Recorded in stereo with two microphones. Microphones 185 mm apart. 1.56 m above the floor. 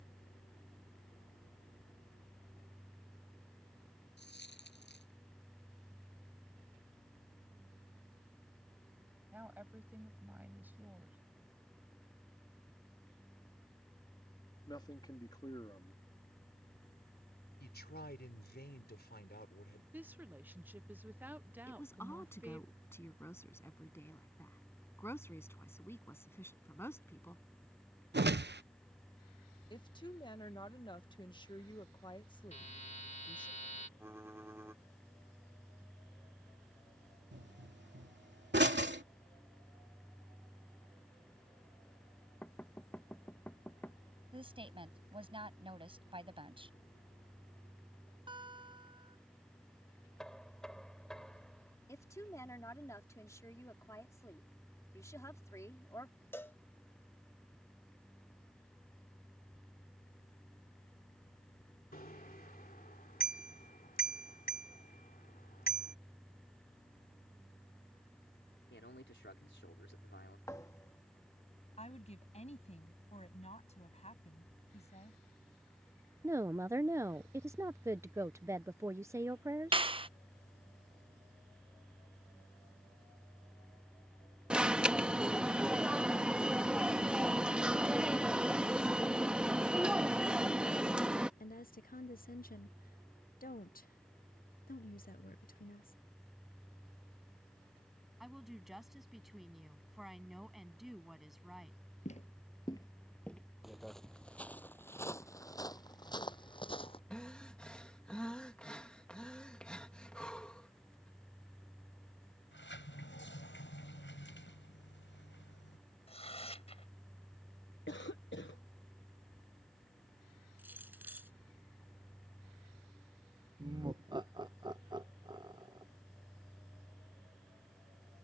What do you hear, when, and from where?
4.2 s a dropped coin: 70° left (ahead or behind)
9.3 s a woman speaking: 10° right (ahead or behind)
14.7 s a man speaking: 20° left (ahead or behind)
17.6 s a man speaking: 60° left (ahead or behind)
19.9 s a woman speaking: 10° right (ahead or behind)
21.7 s a woman speaking: 15° left (ahead or behind)
28.1 s a whoosh: 70° right (ahead or behind)
29.7 s a woman speaking: 25° left (ahead or behind)
32.5 s a buzzer: 35° left (ahead or behind)
34.0 s typing on a keyboard: 15° right (ahead or behind)
37.3 s a pop: 75° right (ahead or behind)
42.4 s knocking: 10° left (ahead or behind)
44.3 s a woman speaking: 30° right (ahead or behind)
48.3 s a guitar: 25° right (ahead or behind)
50.2 s knocking: 5° left (ahead or behind)
51.9 s a woman speaking: 15° left (ahead or behind)
56.3 s a cowbell: 10° left (ahead or behind)
61.9 s a bicycle bell: 50° left (ahead or behind)
68.7 s a man speaking: 90° left
70.5 s a thud: 15° left (ahead or behind)
71.8 s a woman speaking: 35° left (ahead or behind)
76.2 s a woman speaking: 15° right (ahead or behind)
79.7 s a clap: 30° right (ahead or behind)
84.5 s an alarm: 5° right (ahead or behind)
91.4 s a woman speaking: 50° left (ahead or behind)
98.2 s a woman speaking: centre (ahead or behind)
102.0 s footsteps: 40° left (ahead or behind); by 103.4 s centre (ahead or behind)
103.6 s footsteps: centre (ahead or behind); by 107.0 s 30° left (ahead or behind)
107.1 s breathing: 5° left (ahead or behind)
112.5 s a sliding door: 85° left
116.1 s tearing paper: 35° left (ahead or behind)
117.9 s a cough: 85° left
120.6 s keys jangling: 10° right (ahead or behind)
123.6 s laughter: 25° right (ahead or behind)